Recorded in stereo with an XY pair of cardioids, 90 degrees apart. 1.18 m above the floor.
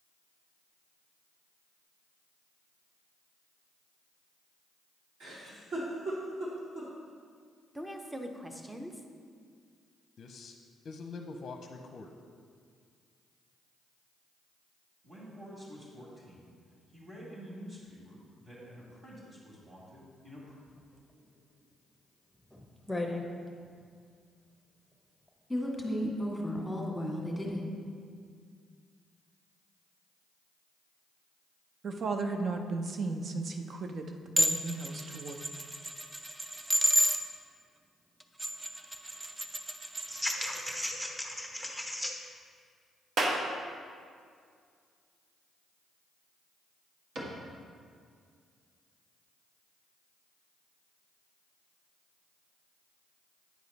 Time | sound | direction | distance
5.2 | a giggle | 65° right | 2.5 m
7.8 | a woman speaking | 10° right | 0.8 m
10.2 | a man speaking | 55° left | 0.6 m
15.0 | a man speaking | 35° right | 2.5 m
20.7 | writing | 5° left | 0.9 m
25.5 | a woman speaking | 5° left | 1.7 m
31.8 | a woman speaking | 55° right | 0.7 m
34.4 | dishes clattering | 15° right | 0.5 m
40.1 | scissors | 5° right | 0.9 m
43.2 | a clap | 60° right | 1.1 m
47.1 | a cupboard door | 65° right | 1.7 m